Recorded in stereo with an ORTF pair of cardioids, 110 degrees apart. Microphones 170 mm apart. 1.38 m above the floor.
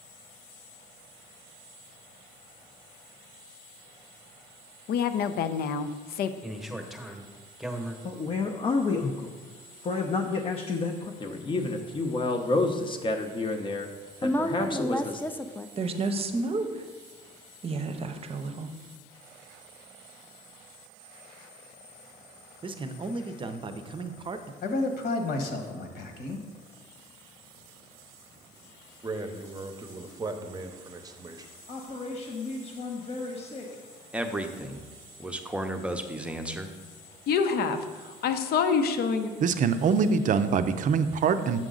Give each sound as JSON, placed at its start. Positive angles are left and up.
{"t": 4.9, "sound": "a woman speaking", "azimuth_deg": 65, "distance_m": 0.6}
{"t": 6.4, "sound": "a man speaking", "azimuth_deg": 0, "distance_m": 1.1}
{"t": 8.0, "sound": "a man speaking", "azimuth_deg": 35, "distance_m": 0.6}
{"t": 11.2, "sound": "a man speaking", "azimuth_deg": 30, "distance_m": 0.7}
{"t": 14.2, "sound": "a woman speaking", "azimuth_deg": 10, "distance_m": 0.5}
{"t": 15.8, "sound": "a woman speaking", "azimuth_deg": -35, "distance_m": 0.8}
{"t": 22.6, "sound": "a man speaking", "azimuth_deg": -30, "distance_m": 0.6}
{"t": 24.6, "sound": "a man speaking", "azimuth_deg": 65, "distance_m": 1.3}
{"t": 29.0, "sound": "a man speaking", "azimuth_deg": -20, "distance_m": 0.8}
{"t": 31.7, "sound": "a woman speaking", "azimuth_deg": 40, "distance_m": 1.1}
{"t": 34.1, "sound": "a man speaking", "azimuth_deg": -5, "distance_m": 0.7}
{"t": 37.3, "sound": "a woman speaking", "azimuth_deg": 60, "distance_m": 0.8}
{"t": 39.4, "sound": "a man speaking", "azimuth_deg": -50, "distance_m": 0.5}